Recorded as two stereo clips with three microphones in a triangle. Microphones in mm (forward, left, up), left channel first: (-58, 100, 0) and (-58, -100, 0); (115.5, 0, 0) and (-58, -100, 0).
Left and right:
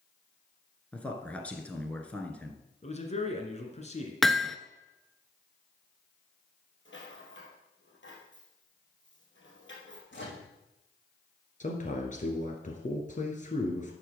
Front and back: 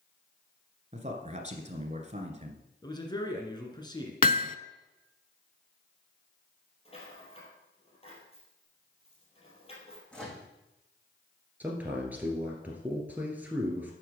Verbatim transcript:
I thought perhaps you could tell me where to find him. It was a very unusual proceeding. Sometimes they walked the whole play through with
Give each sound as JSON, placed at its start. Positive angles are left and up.
{"t": 0.9, "sound": "a man speaking", "azimuth_deg": 170, "distance_m": 1.6}
{"t": 2.8, "sound": "a man speaking", "azimuth_deg": 80, "distance_m": 1.6}
{"t": 4.2, "sound": "hammering", "azimuth_deg": 0, "distance_m": 0.5}
{"t": 6.8, "sound": "a rattle", "azimuth_deg": 90, "distance_m": 3.5}
{"t": 10.1, "sound": "a microwave", "azimuth_deg": 115, "distance_m": 5.5}
{"t": 11.6, "sound": "a man speaking", "azimuth_deg": 130, "distance_m": 1.8}